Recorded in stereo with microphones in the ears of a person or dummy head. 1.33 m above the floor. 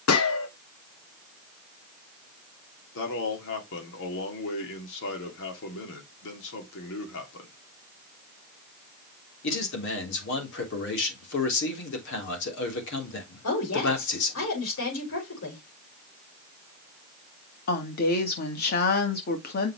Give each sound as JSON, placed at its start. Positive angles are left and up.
{"t": 0.1, "sound": "a gunshot", "side_deg": 85, "distance_m": 1.4}
{"t": 3.0, "sound": "a man speaking", "side_deg": 85, "distance_m": 3.0}
{"t": 9.4, "sound": "a man speaking", "side_deg": 75, "distance_m": 3.5}
{"t": 13.4, "sound": "a woman speaking", "side_deg": 85, "distance_m": 6.0}
{"t": 17.7, "sound": "a woman speaking", "side_deg": 50, "distance_m": 1.8}